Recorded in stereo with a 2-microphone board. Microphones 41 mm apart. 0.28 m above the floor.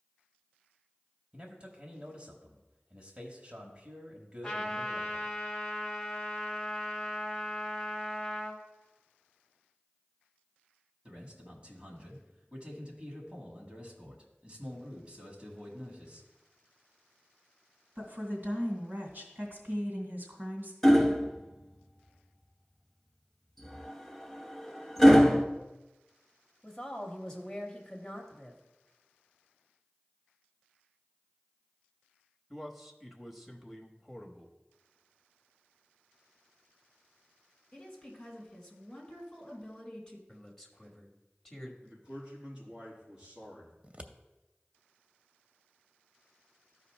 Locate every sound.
1.3 s a man speaking: 25° right (ahead or behind), 1.1 m
4.4 s a trumpet: 20° left (ahead or behind), 1.4 m
11.1 s a man speaking: 25° right (ahead or behind), 2 m
17.9 s a woman speaking: 50° right (ahead or behind), 2.5 m
20.8 s hammering: 5° left (ahead or behind), 0.7 m
26.6 s a woman speaking: 15° left (ahead or behind), 0.9 m
32.5 s a man speaking: 5° right (ahead or behind), 1.0 m
37.7 s a woman speaking: 15° left (ahead or behind), 2.5 m
40.3 s a man speaking: 10° left (ahead or behind), 1.3 m
41.8 s a man speaking: 20° right (ahead or behind), 4 m
43.8 s scissors: 30° right (ahead or behind), 0.5 m